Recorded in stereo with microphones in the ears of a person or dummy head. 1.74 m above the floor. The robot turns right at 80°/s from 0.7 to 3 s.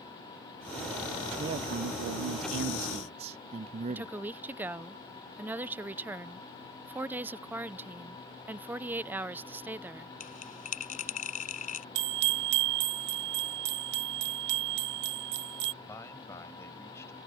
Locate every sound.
1.4 s a man speaking: 160° right; by 4.1 s 30° right
3.9 s a woman speaking: 10° right (ahead or behind)
10.2 s a bell: 40° left (ahead or behind)
11.9 s a bell: 55° right (ahead or behind)
15.8 s a man speaking: 15° left (ahead or behind)